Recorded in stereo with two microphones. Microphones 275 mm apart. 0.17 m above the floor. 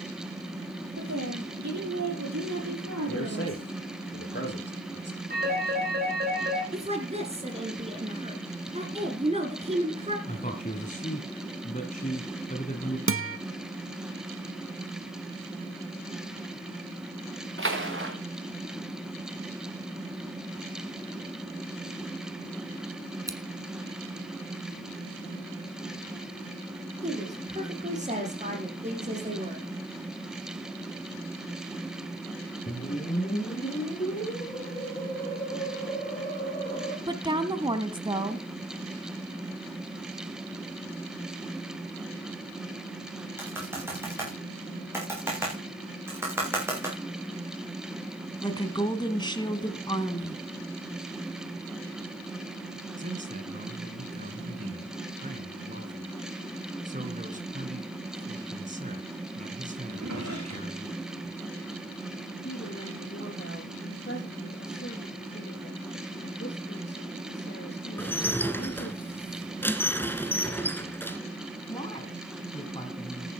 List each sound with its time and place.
1.0 s a woman speaking: 75° right (ahead or behind), 4.5 m
3.1 s a man speaking: 40° left (ahead or behind), 5 m
5.3 s a phone ringing: 35° right (ahead or behind), 7 m
6.7 s a woman speaking: 25° right (ahead or behind), 1.8 m
10.3 s a man speaking: 30° left (ahead or behind), 1.4 m
13.1 s a guitar: 50° right (ahead or behind), 0.8 m
17.6 s a splash: 45° right (ahead or behind), 3.5 m
23.3 s scissors: 15° right (ahead or behind), 1.4 m
27.0 s a woman speaking: 25° right (ahead or behind), 7.5 m
32.7 s a whoosh: 25° left (ahead or behind), 5 m
37.1 s a woman speaking: 15° right (ahead or behind), 1.1 m
43.4 s typing on a keyboard: 10° right (ahead or behind), 7.5 m
48.4 s a woman speaking: 15° left (ahead or behind), 1.5 m
53.0 s a man speaking: 30° right (ahead or behind), 2 m
59.9 s a drawer: 80° right, 4.5 m
62.4 s a woman speaking: 40° left (ahead or behind), 5.5 m
68.0 s dishes clattering: 5° left (ahead or behind), 1.4 m
71.7 s a woman speaking: 15° left (ahead or behind), 1.8 m